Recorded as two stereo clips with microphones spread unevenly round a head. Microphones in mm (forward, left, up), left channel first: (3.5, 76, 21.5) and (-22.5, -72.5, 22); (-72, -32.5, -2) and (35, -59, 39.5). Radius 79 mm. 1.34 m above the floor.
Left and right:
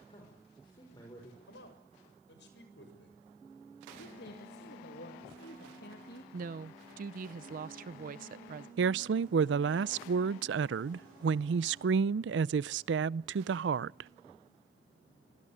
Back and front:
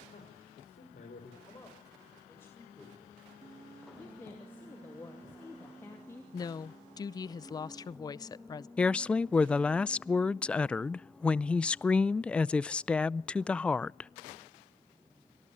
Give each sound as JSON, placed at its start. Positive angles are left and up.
{"t": 0.1, "sound": "a man speaking", "azimuth_deg": 135, "distance_m": 5.5}
{"t": 1.5, "sound": "a man speaking", "azimuth_deg": 90, "distance_m": 6.5}
{"t": 4.0, "sound": "a woman speaking", "azimuth_deg": 95, "distance_m": 2.5}
{"t": 6.3, "sound": "a woman speaking", "azimuth_deg": -135, "distance_m": 0.6}
{"t": 8.8, "sound": "a woman speaking", "azimuth_deg": -110, "distance_m": 0.5}